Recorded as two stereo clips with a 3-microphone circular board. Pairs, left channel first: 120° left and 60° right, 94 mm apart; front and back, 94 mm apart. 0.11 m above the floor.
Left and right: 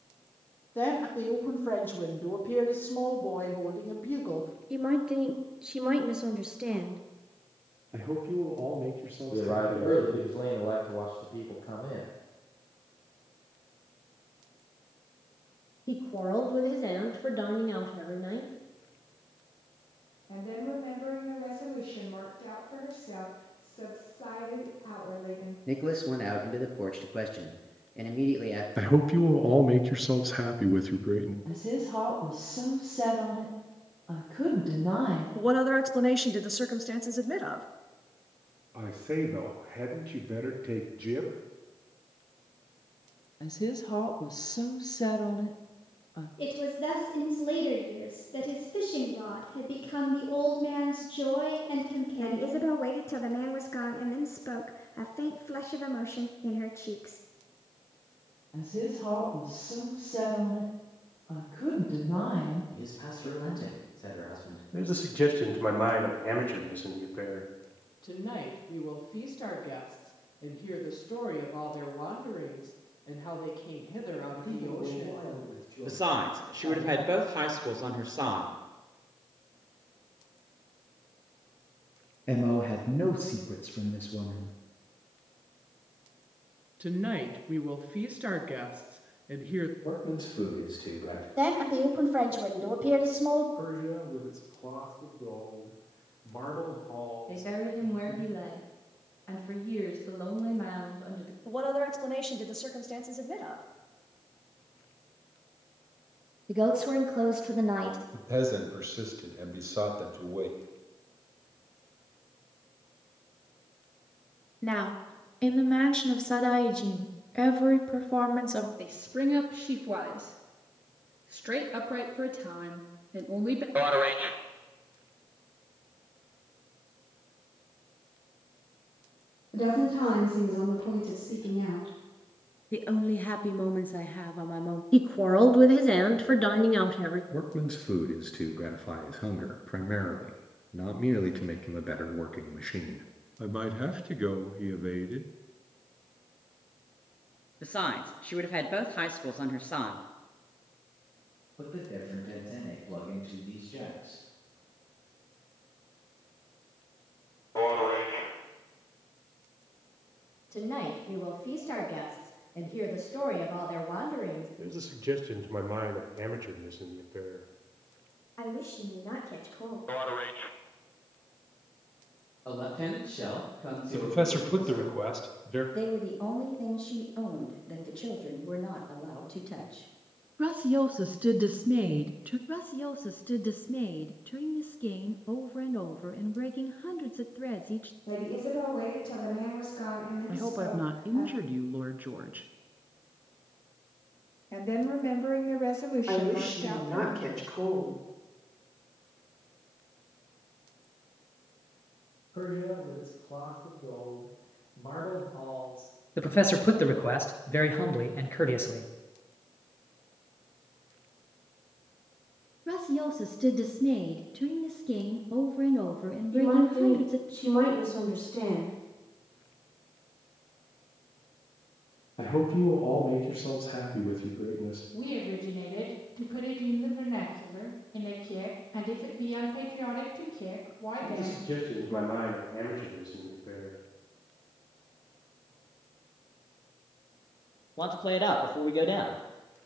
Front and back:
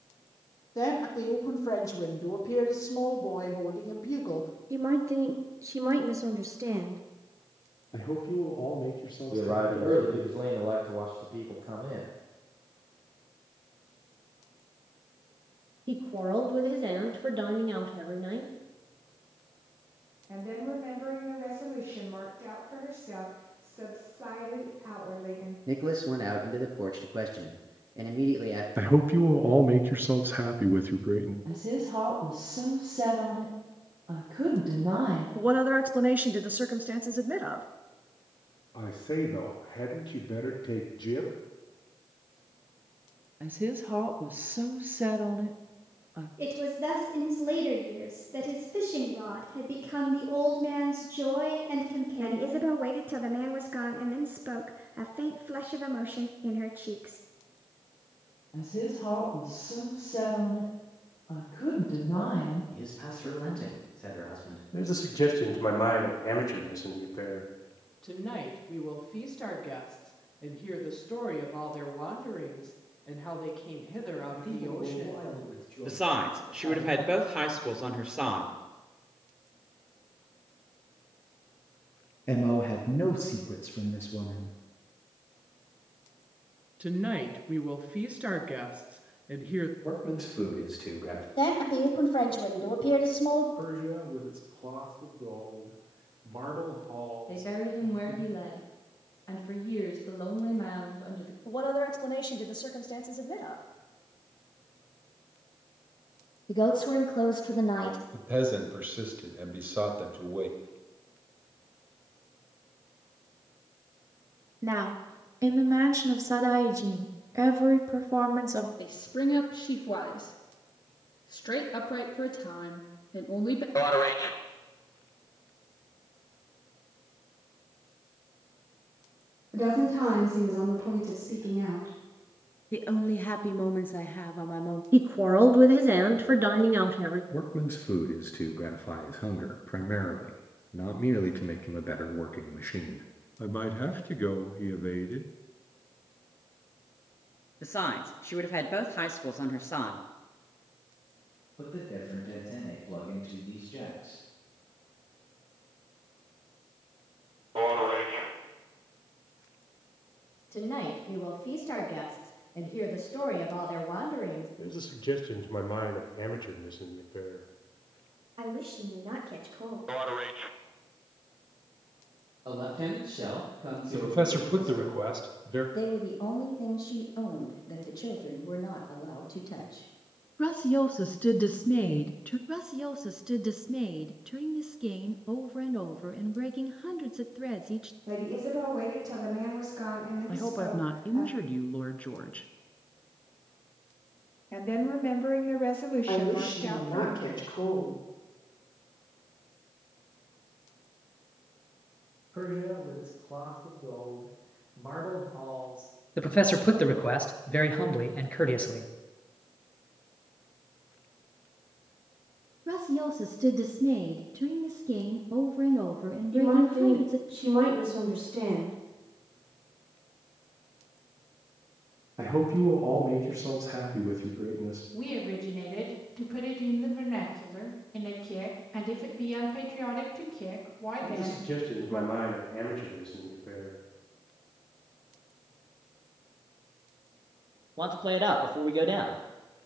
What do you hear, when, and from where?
0.8 s a woman speaking: 50° left, 4 m
4.7 s a woman speaking: 140° right, 1.9 m
7.9 s a man speaking: straight ahead, 2.5 m
9.3 s a man speaking: 160° left, 3 m
15.9 s a woman speaking: 165° left, 2.5 m
20.3 s a woman speaking: 120° left, 6 m
25.7 s a man speaking: 160° right, 1.9 m
28.8 s a man speaking: 150° right, 1.5 m
31.4 s a woman speaking: 155° right, 3.5 m
35.4 s a woman speaking: 150° right, 1.2 m
38.7 s a man speaking: 10° left, 2.5 m
43.4 s a woman speaking: 120° left, 1.5 m
46.4 s a woman speaking: 120° left, 3 m
52.2 s a woman speaking: 135° left, 1.3 m
58.5 s a woman speaking: 55° left, 5.5 m
62.7 s a man speaking: 80° left, 6.5 m
64.7 s a man speaking: 50° left, 4.5 m
68.0 s a woman speaking: 85° left, 4.5 m
74.3 s a man speaking: 80° left, 8 m
75.8 s a woman speaking: 105° right, 2.5 m
82.3 s a man speaking: 55° left, 2.5 m
86.8 s a woman speaking: 120° right, 1.7 m
89.8 s a man speaking: 90° left, 8 m
91.4 s a woman speaking: 15° left, 4 m
93.5 s a man speaking: 175° left, 7.5 m
97.3 s a woman speaking: 55° left, 7.5 m
101.5 s a woman speaking: 35° left, 3 m
106.5 s a woman speaking: 15° left, 2.5 m
108.1 s a man speaking: 115° right, 3 m
114.6 s a woman speaking: 165° right, 1.7 m
118.8 s a woman speaking: 5° left, 2.5 m
123.8 s a man speaking: straight ahead, 1.7 m
129.5 s a woman speaking: 130° left, 5.5 m
132.7 s a woman speaking: 60° left, 1.4 m
134.9 s a woman speaking: 175° right, 1.2 m
137.3 s a man speaking: 45° left, 1.4 m
143.4 s a man speaking: straight ahead, 1.3 m
147.6 s a woman speaking: 50° left, 1.6 m
151.6 s a man speaking: 55° left, 5.5 m
157.6 s a man speaking: 170° left, 9.5 m
160.5 s a woman speaking: 60° left, 5.5 m
164.6 s a man speaking: 10° right, 2.5 m
168.4 s a woman speaking: 175° left, 7 m
169.9 s a man speaking: 120° left, 1.0 m
172.4 s a man speaking: 170° right, 6 m
173.9 s a man speaking: 155° right, 3.5 m
175.7 s a woman speaking: 40° left, 5 m
180.4 s a woman speaking: 35° right, 1.1 m
182.5 s a woman speaking: 110° left, 1.1 m
188.1 s a woman speaking: 140° left, 5.5 m
190.3 s a woman speaking: 45° right, 1.1 m
194.5 s a woman speaking: 65° left, 3 m
196.1 s a woman speaking: 35° left, 7 m
202.3 s a man speaking: 105° left, 5.5 m
206.2 s a man speaking: 65° left, 2.0 m
212.7 s a woman speaking: 160° right, 1.5 m
216.3 s a woman speaking: 175° right, 8.5 m
222.2 s a man speaking: 130° left, 5.5 m
224.9 s a woman speaking: 85° left, 7 m
231.0 s a man speaking: 80° left, 4.5 m
237.8 s a man speaking: 150° left, 2 m